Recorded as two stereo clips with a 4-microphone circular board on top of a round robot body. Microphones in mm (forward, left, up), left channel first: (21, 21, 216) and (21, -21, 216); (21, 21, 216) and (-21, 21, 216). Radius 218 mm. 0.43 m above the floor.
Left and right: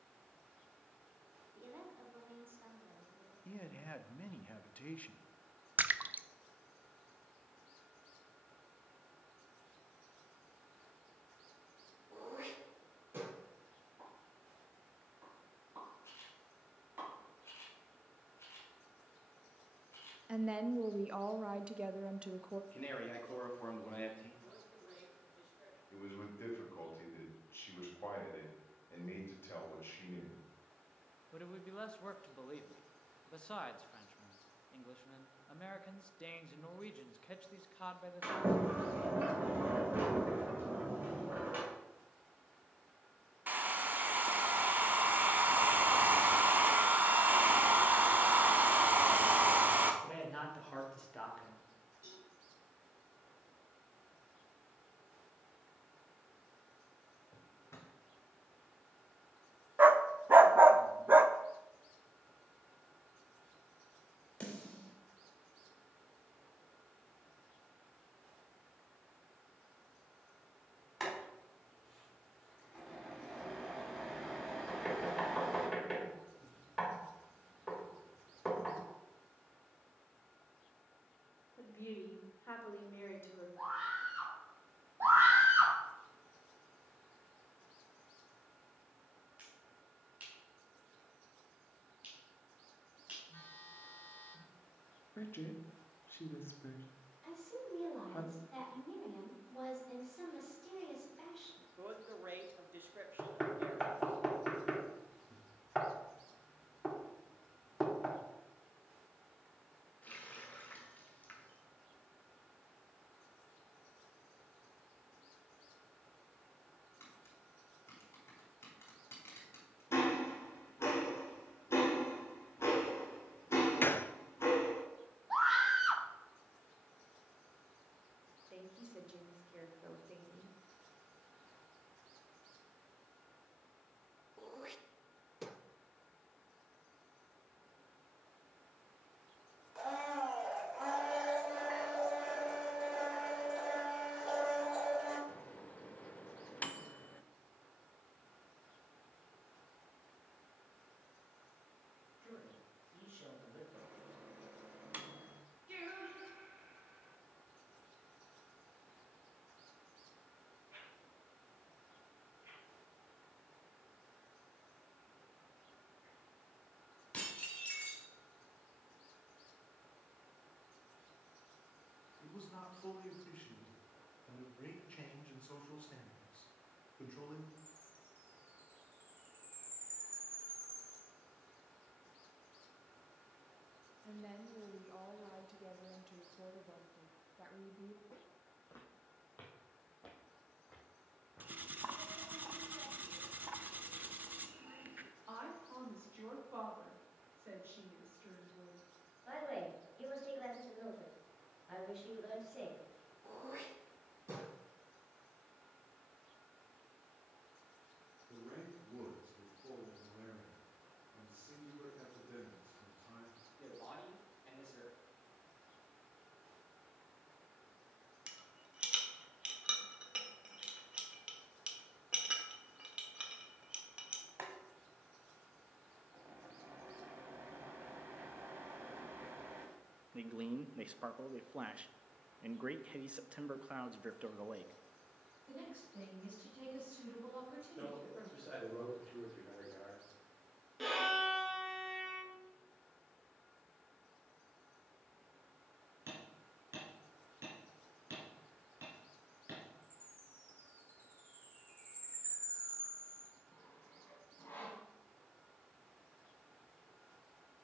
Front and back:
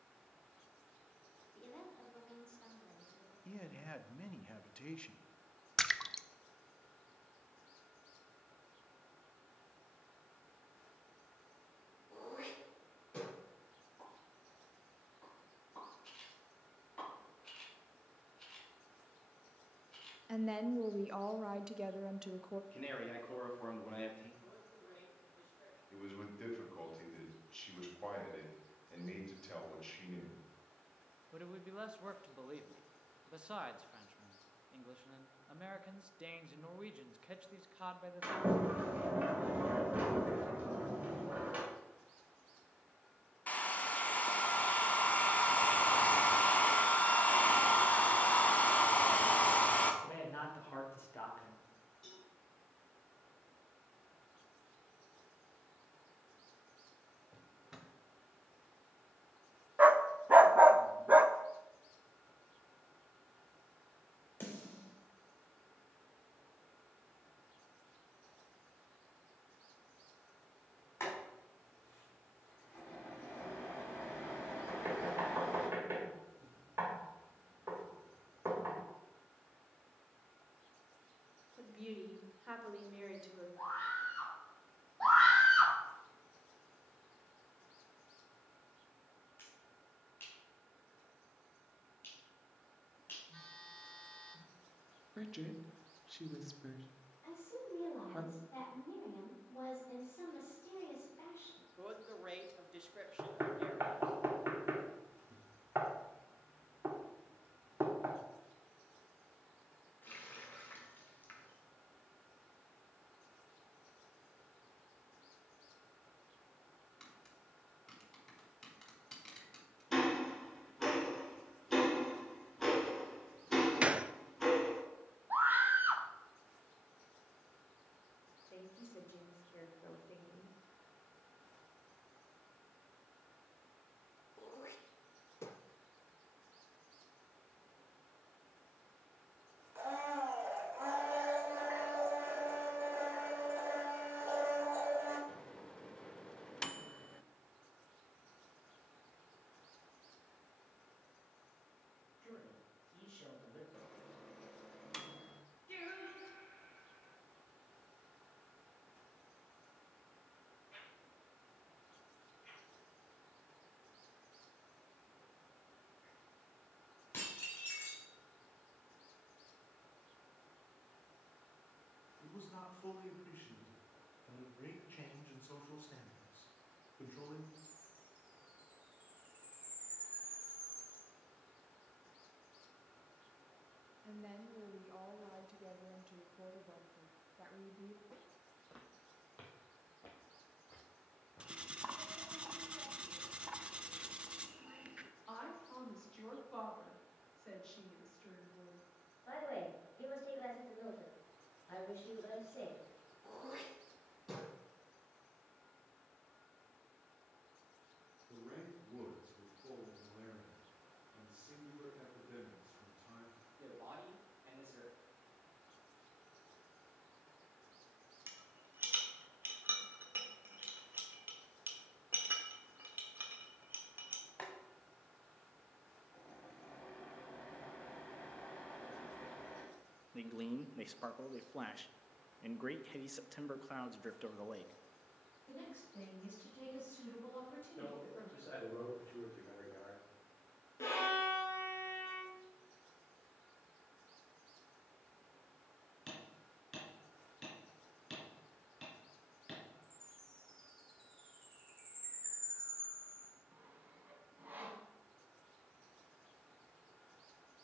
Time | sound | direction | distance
1.5 | a woman speaking | 65° right | 2 m
3.5 | a man speaking | 55° left | 0.9 m
5.8 | a splash | 75° right | 0.6 m
12.1 | throat clearing | 60° right | 4.5 m
14.0 | a pop | 50° right | 5 m
16.0 | a camera shutter | 75° left | 1.9 m
20.3 | a woman speaking | 120° right | 0.8 m
22.7 | a man speaking | 50° left | 1.6 m
24.4 | a man speaking | 5° right | 4.5 m
25.9 | a man speaking | 75° left | 3 m
31.3 | a man speaking | 135° left | 1.0 m
38.2 | a sliding door | 125° right | 2.5 m
43.5 | a hair dryer | 50° right | 1.0 m
50.0 | a man speaking | 20° left | 3 m
52.0 | a cowbell | 80° right | 4 m
57.3 | a drawer | 100° left | 1.2 m
59.8 | a dog barking | 130° right | 0.5 m
64.4 | a snare drum | 30° left | 3.5 m
71.0 | boiling | straight ahead | 4 m
74.7 | knocking | 175° left | 2.5 m
81.6 | a woman speaking | 105° left | 2 m
83.6 | a scream | 10° right | 5 m
85.0 | a scream | 75° right | 4 m
89.4 | a finger snap | 35° right | 4 m
93.3 | a phone buzzing | 70° left | 2 m
95.2 | a woman speaking | 95° left | 1.3 m
97.2 | a woman speaking | 5° left | 3 m
101.8 | a man speaking | 110° right | 1.5 m
103.2 | knocking | 175° left | 1.4 m
110.0 | a running tap | 40° left | 2.0 m
117.0 | tapping | 75° left | 3 m
119.9 | ticking | 80° left | 1.2 m
123.8 | a gunshot | 120° left | 0.5 m
125.3 | a scream | 170° right | 1.6 m
128.5 | a woman speaking | 25° right | 1.8 m
134.4 | throat clearing | straight ahead | 0.6 m
139.8 | a blender | 165° right | 2.5 m
145.3 | a microwave | 60° left | 0.8 m
152.2 | a man speaking | 70° right | 4.5 m
153.7 | a microwave | 75° right | 1.4 m
155.7 | singing | 40° right | 2.5 m
160.7 | a whoosh | 70° right | 5.5 m
167.1 | dishes clattering | 30° left | 3.5 m
172.2 | a man speaking | 35° left | 2.5 m
177.6 | a chime | 125° right | 1.9 m
184.0 | a woman speaking | 155° right | 1.1 m
188.1 | footsteps | 95° left | 2 m
191.4 | cutlery clinking | 120° right | 0.8 m
195.3 | a woman speaking | 75° right | 3 m
199.2 | a woman speaking | 10° right | 3.5 m
203.2 | throat clearing | 95° right | 4 m
208.3 | a man speaking | 120° right | 3 m
213.6 | a man speaking | 155° left | 2 m
218.3 | a rattle | 150° right | 1.5 m
224.4 | boiling | 55° right | 1.3 m
230.1 | a man speaking | 90° right | 0.8 m
235.5 | a woman speaking | 40° right | 5.5 m
237.8 | a man speaking | straight ahead | 3 m
240.8 | a violin | straight ahead | 1.3 m
246.1 | hammering | 80° right | 3 m
249.8 | a chime | 80° right | 5.5 m
253.5 | sawing | 135° left | 1.2 m